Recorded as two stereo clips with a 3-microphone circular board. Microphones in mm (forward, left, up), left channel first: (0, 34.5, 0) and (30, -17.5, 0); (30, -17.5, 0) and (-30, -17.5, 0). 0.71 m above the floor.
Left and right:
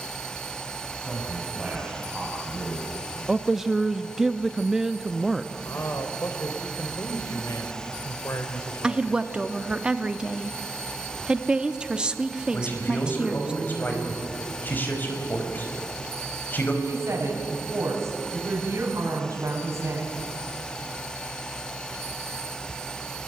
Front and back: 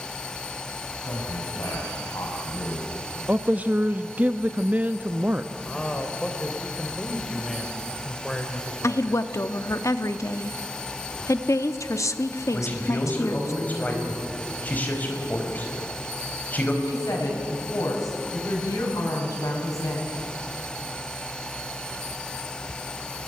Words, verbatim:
Officers, give the command to march. Ah, what did he confuse you, ma'am? Inquired Missus I had wept over her every day, had bathed her sweet face with my tears. When she feels her own is right, she shifts her quarters. She goes. He said it, of course, with her dear arms round his neck.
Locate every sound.
1.0 s a man speaking: 25° left, 4.5 m
3.3 s a man speaking: 140° right, 0.7 m
5.7 s a man speaking: 80° left, 2.5 m
8.8 s a woman speaking: 10° left, 1.2 m
12.5 s a man speaking: 60° left, 4.5 m
16.8 s a woman speaking: 25° right, 5.5 m